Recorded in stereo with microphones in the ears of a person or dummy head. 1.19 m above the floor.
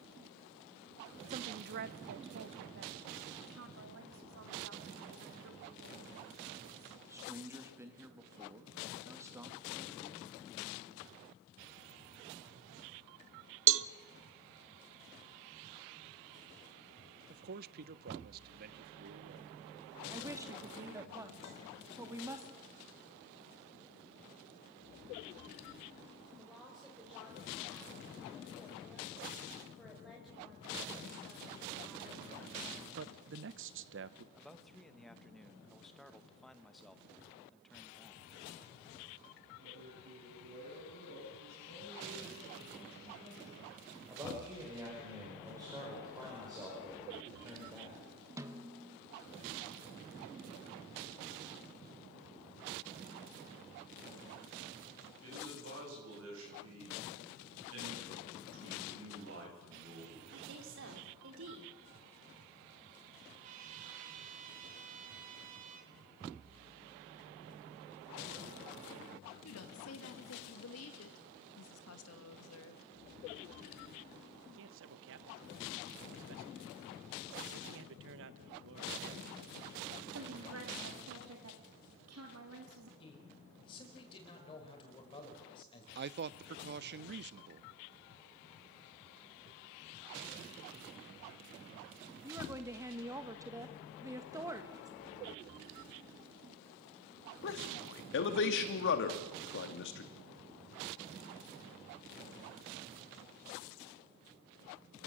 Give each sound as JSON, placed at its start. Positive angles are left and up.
{"t": 1.3, "sound": "a woman speaking", "side_deg": -35, "distance_m": 0.5}
{"t": 7.0, "sound": "a man speaking", "side_deg": -15, "distance_m": 1.8}
{"t": 13.7, "sound": "a cowbell", "side_deg": -70, "distance_m": 0.5}
{"t": 17.3, "sound": "a man speaking", "side_deg": -55, "distance_m": 0.7}
{"t": 20.1, "sound": "a woman speaking", "side_deg": -15, "distance_m": 2.0}
{"t": 21.4, "sound": "a clink", "side_deg": 85, "distance_m": 4.0}
{"t": 26.4, "sound": "a woman speaking", "side_deg": 0, "distance_m": 4.0}
{"t": 33.0, "sound": "a man speaking", "side_deg": -65, "distance_m": 0.9}
{"t": 34.3, "sound": "a man speaking", "side_deg": 0, "distance_m": 0.9}
{"t": 39.6, "sound": "a man speaking", "side_deg": -85, "distance_m": 9.0}
{"t": 44.1, "sound": "a man speaking", "side_deg": -15, "distance_m": 6.0}
{"t": 48.4, "sound": "a snare drum", "side_deg": -15, "distance_m": 1.2}
{"t": 55.2, "sound": "a man speaking", "side_deg": -75, "distance_m": 8.0}
{"t": 60.3, "sound": "a woman speaking", "side_deg": -65, "distance_m": 3.5}
{"t": 63.4, "sound": "a trumpet", "side_deg": -45, "distance_m": 3.0}
{"t": 69.4, "sound": "a woman speaking", "side_deg": 75, "distance_m": 1.9}
{"t": 74.6, "sound": "a man speaking", "side_deg": -70, "distance_m": 1.0}
{"t": 80.1, "sound": "a woman speaking", "side_deg": -85, "distance_m": 2.0}
{"t": 83.0, "sound": "a man speaking", "side_deg": 30, "distance_m": 4.5}
{"t": 86.0, "sound": "a man speaking", "side_deg": -55, "distance_m": 0.5}
{"t": 92.2, "sound": "a woman speaking", "side_deg": -20, "distance_m": 1.5}
{"t": 97.4, "sound": "a man speaking", "side_deg": 60, "distance_m": 1.8}